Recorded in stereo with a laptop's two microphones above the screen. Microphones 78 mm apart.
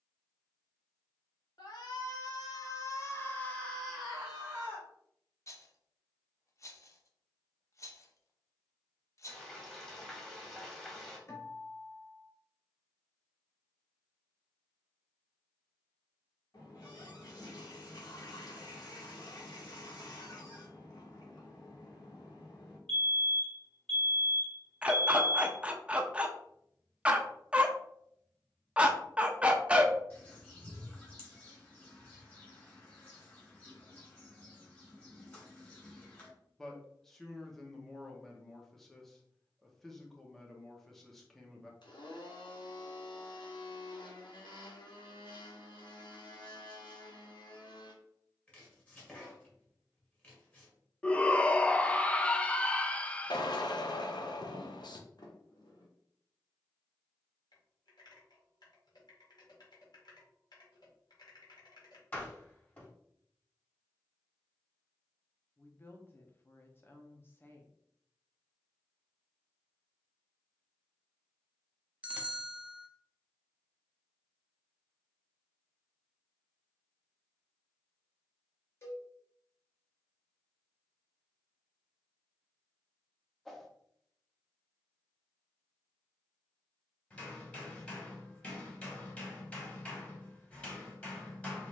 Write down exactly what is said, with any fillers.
But sooner than the moral metamorphosis, a physical metamorphosis came about. We built it for its own sake.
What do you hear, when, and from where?
1.6 s a shout: 60° left (ahead or behind), 1.5 m; by 4.9 s 25° right (ahead or behind), 1.1 m
5.5 s a rattle: 40° left (ahead or behind), 0.6 m
9.3 s frying: 10° left (ahead or behind), 1.7 m
11.3 s a guitar: 40° left (ahead or behind), 1.5 m
16.5 s a running tap: 55° left (ahead or behind), 1.9 m
22.9 s a fire alarm: 5° left (ahead or behind), 1.5 m
24.8 s a dog barking: 15° right (ahead or behind), 0.6 m
30.1 s a bird: 25° left (ahead or behind), 2.5 m
36.6 s a man speaking: 5° left (ahead or behind), 0.9 m
41.8 s a blender: 75° left (ahead or behind), 1.3 m
48.5 s chopping: 20° left (ahead or behind), 2 m
51.0 s a shout: 15° left (ahead or behind), 0.6 m
53.3 s a drill: 65° left (ahead or behind), 0.6 m
55.2 s a sliding door: 60° left (ahead or behind), 1.3 m
57.5 s typing on a keyboard: 60° left (ahead or behind), 1.7 m
62.1 s a door slam: 25° left (ahead or behind), 2.5 m
65.6 s a woman speaking: 25° left (ahead or behind), 0.8 m
72.0 s a bell: 15° right (ahead or behind), 0.6 m
78.8 s a cowbell: 35° left (ahead or behind), 1.7 m
83.5 s a whoosh: 5° left (ahead or behind), 0.8 m
87.1 s hammering: 15° left (ahead or behind), 1.3 m